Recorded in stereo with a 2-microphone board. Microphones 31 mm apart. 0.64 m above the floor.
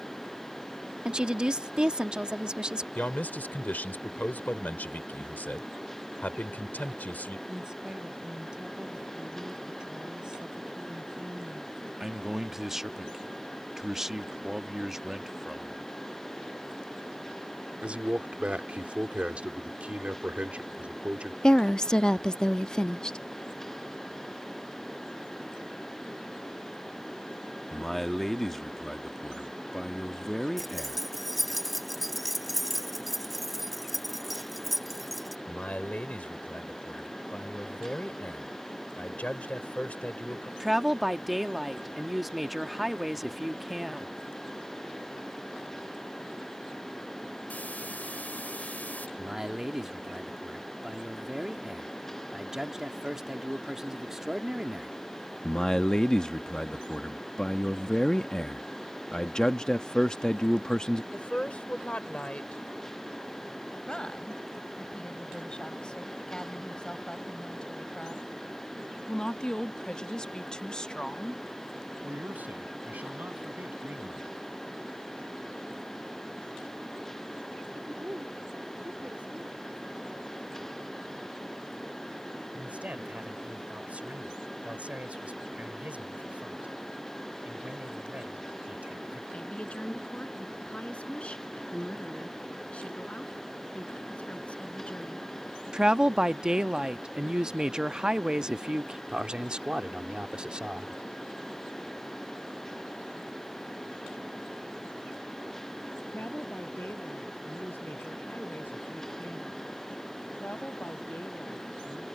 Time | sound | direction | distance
1.1 | a woman speaking | 35° right (ahead or behind) | ?
3.0 | a man speaking | 70° left (ahead or behind) | ?
7.5 | a woman speaking | 25° right (ahead or behind) | ?
12.0 | a man speaking | 15° right (ahead or behind) | ?
17.8 | a man speaking | 45° right (ahead or behind) | ?
21.4 | a woman speaking | 20° left (ahead or behind) | ?
27.7 | a man speaking | 5° left (ahead or behind) | ?
30.6 | keys jangling | centre (ahead or behind) | ?
35.5 | a man speaking | 50° left (ahead or behind) | ?
40.6 | a woman speaking | 5° right (ahead or behind) | ?
47.5 | a hiss | 65° left (ahead or behind) | ?
49.2 | a man speaking | 15° right (ahead or behind) | ?
55.4 | a man speaking | 20° left (ahead or behind) | ?
61.1 | a woman speaking | 45° left (ahead or behind) | ?
63.9 | a woman speaking | 30° left (ahead or behind) | ?
69.1 | a woman speaking | 25° left (ahead or behind) | ?
72.0 | a man speaking | 65° right (ahead or behind) | ?
77.8 | a woman speaking | 55° right (ahead or behind) | ?
82.5 | a man speaking | 45° right (ahead or behind) | ?
89.3 | a woman speaking | 40° left (ahead or behind) | ?
95.7 | a woman speaking | 30° right (ahead or behind) | ?
99.1 | a man speaking | 30° right (ahead or behind) | ?
106.1 | a woman speaking | 80° left | ?
110.3 | a woman speaking | 75° left (ahead or behind) | ?